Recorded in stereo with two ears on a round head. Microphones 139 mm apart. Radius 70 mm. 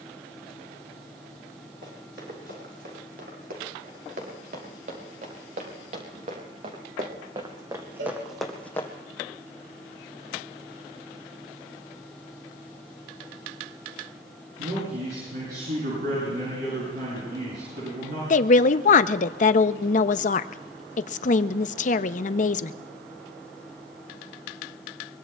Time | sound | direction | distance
1.8 | running footsteps | 65° right (ahead or behind) | 9 m
8.0 | a cowbell | 85° right | 5.5 m
14.6 | a man speaking | 65° right (ahead or behind) | 8 m
18.3 | a woman speaking | 50° left (ahead or behind) | 0.6 m